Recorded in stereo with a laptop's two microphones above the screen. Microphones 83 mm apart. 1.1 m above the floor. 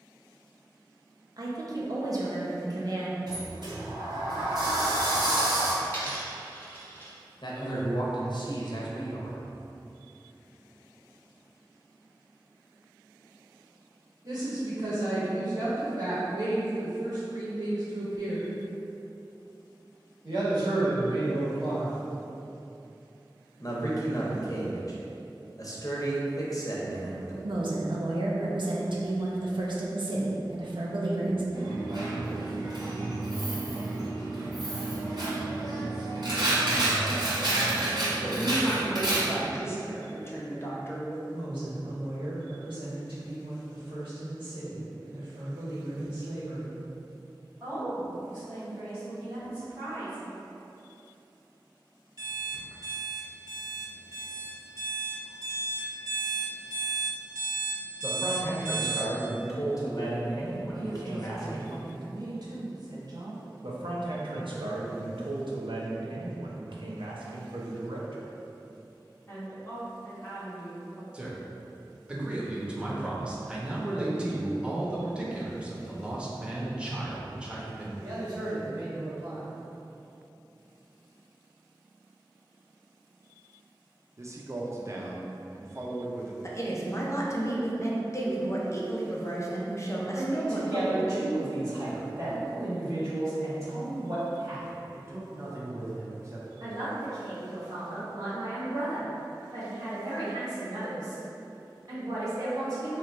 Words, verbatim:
I think you always remember the command. That other who walked in the sea is as we are. This is because I used up the fat waiting for the first green leaves to appear. The others heard the rainbow reply. Mabriki Mabikevich, a sturdy, thick-set man. Mosen, a lawyer, represented to be one of the first in the city, and a firm believer in Spain. The front entrance guard had been told to let him in when he came out. Me too, said John. The front entrance guard had been told to let him in when he came asking for the director. And off and out of you. Sir, agreeably to my promise, I now relate to you all the particulars of the lost man and child which I have been. The others heard it, made no reply. The seagulls down. With it is my lot to meet with men daily who are equally perverse and who show us no more. Together two of these hypothetical individuals and tell me what happened. I took nothing with him except. I love the king, your father, one my own brother, but he had a very handsome nose. And what is there want to be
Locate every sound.
1.4 s a woman speaking: 50° right (ahead or behind), 0.7 m
3.3 s a sliding door: 65° right (ahead or behind), 1.8 m
5.8 s a dropped coin: 25° left (ahead or behind), 1.1 m
7.4 s a man speaking: 65° left (ahead or behind), 0.8 m
14.2 s a woman speaking: 65° right (ahead or behind), 1.0 m
20.2 s a man speaking: 60° right (ahead or behind), 1.6 m
23.6 s a man speaking: 45° left (ahead or behind), 0.8 m
27.4 s a woman speaking: 80° right, 0.6 m
31.5 s a dropped coin: 60° right (ahead or behind), 1.8 m
38.2 s a woman speaking: 30° left (ahead or behind), 0.6 m
41.3 s a woman speaking: 80° right, 1.7 m
47.6 s a woman speaking: 40° right (ahead or behind), 1.8 m
52.2 s an alarm clock: 45° right (ahead or behind), 1.1 m
58.0 s a man speaking: 45° left (ahead or behind), 0.8 m
60.7 s a woman speaking: 55° right (ahead or behind), 1.1 m
63.6 s a man speaking: 85° right, 0.7 m
69.3 s a woman speaking: 35° left (ahead or behind), 0.9 m
71.1 s a man speaking: 10° right (ahead or behind), 0.8 m
78.0 s a man speaking: 40° right (ahead or behind), 1.4 m
84.2 s a man speaking: 35° right (ahead or behind), 0.6 m
86.4 s a woman speaking: 35° left (ahead or behind), 0.6 m
90.1 s a man speaking: 40° right (ahead or behind), 1.5 m
94.9 s a man speaking: 35° right (ahead or behind), 0.7 m
96.6 s a man speaking: 50° right (ahead or behind), 1.8 m